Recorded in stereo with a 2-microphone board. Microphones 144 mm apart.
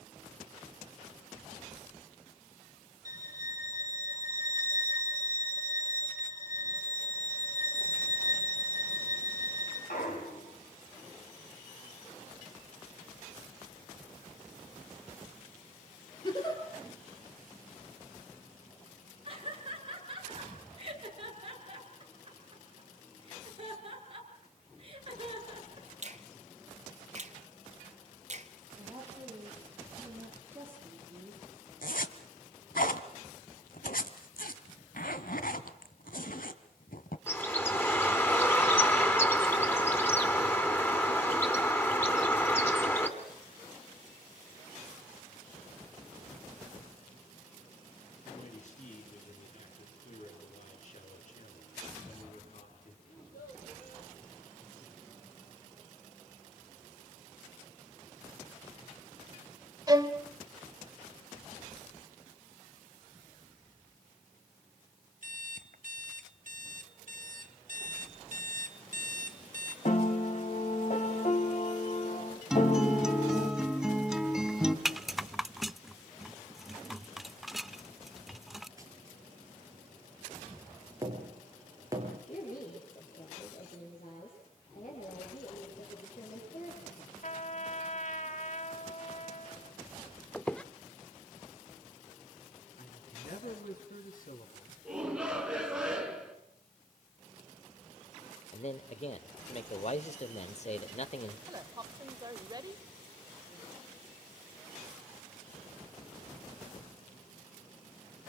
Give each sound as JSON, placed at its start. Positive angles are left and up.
{"t": 3.0, "sound": "a violin", "side_deg": 65, "distance_m": 6.0}
{"t": 9.9, "sound": "a clunk", "side_deg": 75, "distance_m": 7.0}
{"t": 16.2, "sound": "a giggle", "side_deg": 30, "distance_m": 6.5}
{"t": 19.2, "sound": "laughter", "side_deg": -40, "distance_m": 8.0}
{"t": 26.0, "sound": "a finger snap", "side_deg": -55, "distance_m": 1.8}
{"t": 28.8, "sound": "a woman speaking", "side_deg": -15, "distance_m": 7.5}
{"t": 31.8, "sound": "a zipper", "side_deg": 85, "distance_m": 1.7}
{"t": 37.3, "sound": "a bird", "side_deg": 15, "distance_m": 3.0}
{"t": 48.2, "sound": "a man speaking", "side_deg": 55, "distance_m": 7.5}
{"t": 53.1, "sound": "a child speaking", "side_deg": 85, "distance_m": 6.0}
{"t": 59.9, "sound": "a violin", "side_deg": -25, "distance_m": 2.0}
{"t": 65.2, "sound": "an alarm clock", "side_deg": -65, "distance_m": 1.1}
{"t": 69.8, "sound": "a piano", "side_deg": 55, "distance_m": 2.5}
{"t": 72.5, "sound": "a guitar", "side_deg": 0, "distance_m": 2.5}
{"t": 74.8, "sound": "a rattle", "side_deg": 0, "distance_m": 0.5}
{"t": 78.8, "sound": "tapping", "side_deg": -25, "distance_m": 6.0}
{"t": 82.3, "sound": "a woman speaking", "side_deg": 55, "distance_m": 8.0}
{"t": 87.2, "sound": "a trumpet", "side_deg": 55, "distance_m": 1.4}
{"t": 90.3, "sound": "a squeak", "side_deg": 10, "distance_m": 0.7}
{"t": 92.8, "sound": "a man speaking", "side_deg": 70, "distance_m": 4.5}
{"t": 94.8, "sound": "a shout", "side_deg": -5, "distance_m": 4.5}
{"t": 98.5, "sound": "a man speaking", "side_deg": 50, "distance_m": 1.5}
{"t": 101.5, "sound": "a woman speaking", "side_deg": -30, "distance_m": 1.4}